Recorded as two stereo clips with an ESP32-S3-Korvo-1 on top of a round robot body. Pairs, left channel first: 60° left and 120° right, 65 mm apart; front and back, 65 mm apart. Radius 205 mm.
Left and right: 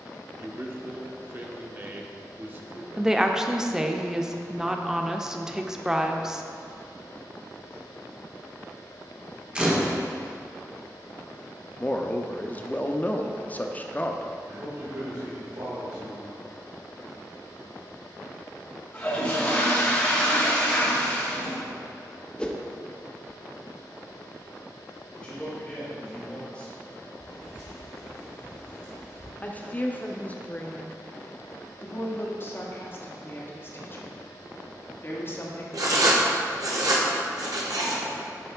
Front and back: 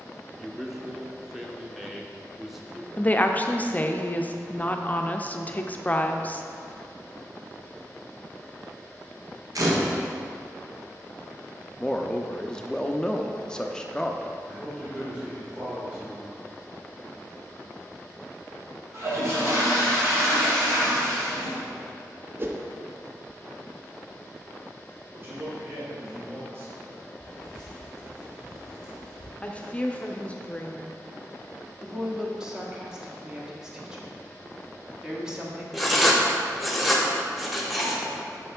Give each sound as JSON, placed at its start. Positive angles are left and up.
{"t": 0.4, "sound": "a man speaking", "azimuth_deg": -100, "distance_m": 1.2}
{"t": 3.0, "sound": "a woman speaking", "azimuth_deg": -45, "distance_m": 0.8}
{"t": 9.6, "sound": "a camera shutter", "azimuth_deg": 165, "distance_m": 1.5}
{"t": 11.8, "sound": "a man speaking", "azimuth_deg": 60, "distance_m": 0.8}
{"t": 14.5, "sound": "a man speaking", "azimuth_deg": -110, "distance_m": 2.0}
{"t": 18.9, "sound": "a toilet flushing", "azimuth_deg": 130, "distance_m": 2.0}
{"t": 22.4, "sound": "a whoosh", "azimuth_deg": 130, "distance_m": 0.9}
{"t": 25.1, "sound": "a man speaking", "azimuth_deg": 130, "distance_m": 2.0}
{"t": 27.2, "sound": "footsteps", "azimuth_deg": 65, "distance_m": 0.9}
{"t": 29.4, "sound": "a woman speaking", "azimuth_deg": 40, "distance_m": 1.0}
{"t": 31.8, "sound": "a woman speaking", "azimuth_deg": 105, "distance_m": 1.6}
{"t": 35.7, "sound": "writing", "azimuth_deg": -90, "distance_m": 0.8}